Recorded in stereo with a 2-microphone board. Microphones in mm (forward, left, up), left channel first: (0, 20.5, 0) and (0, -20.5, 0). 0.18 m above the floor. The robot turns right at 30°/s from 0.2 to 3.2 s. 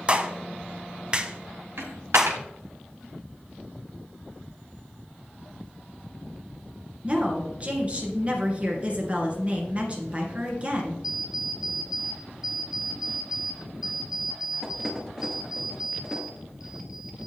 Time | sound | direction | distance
0.1 | a clap | 25° right (ahead or behind) | 0.8 m
1.8 | a dropped coin | 75° right (ahead or behind) | 2.5 m
7.0 | a woman speaking | 30° right (ahead or behind) | 2.5 m
11.0 | an alarm clock | 15° right (ahead or behind) | 2 m